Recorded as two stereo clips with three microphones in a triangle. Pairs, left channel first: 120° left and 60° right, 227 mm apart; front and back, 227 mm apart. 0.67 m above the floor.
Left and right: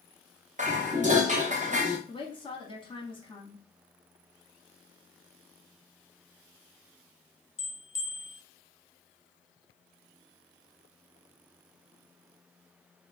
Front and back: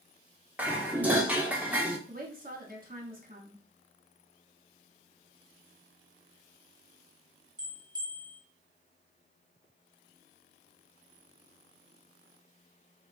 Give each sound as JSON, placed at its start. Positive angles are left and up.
{"t": 0.6, "sound": "dishes clattering", "azimuth_deg": -100, "distance_m": 0.6}
{"t": 2.1, "sound": "a woman speaking", "azimuth_deg": 175, "distance_m": 0.9}
{"t": 7.6, "sound": "a bell", "azimuth_deg": 110, "distance_m": 0.5}